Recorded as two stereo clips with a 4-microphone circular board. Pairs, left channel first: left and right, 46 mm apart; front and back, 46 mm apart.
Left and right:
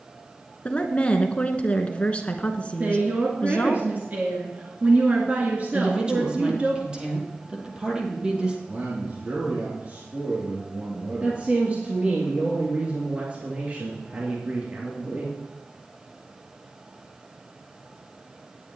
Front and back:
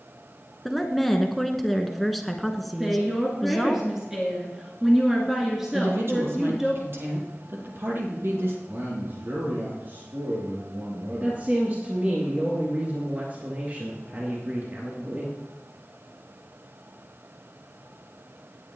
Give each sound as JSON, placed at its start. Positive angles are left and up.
{"t": 0.7, "sound": "a woman speaking", "azimuth_deg": 90, "distance_m": 1.1}
{"t": 2.8, "sound": "a woman speaking", "azimuth_deg": -105, "distance_m": 2.0}
{"t": 5.7, "sound": "a woman speaking", "azimuth_deg": -155, "distance_m": 3.0}
{"t": 8.7, "sound": "a man speaking", "azimuth_deg": -145, "distance_m": 4.0}
{"t": 11.2, "sound": "a woman speaking", "azimuth_deg": -140, "distance_m": 2.5}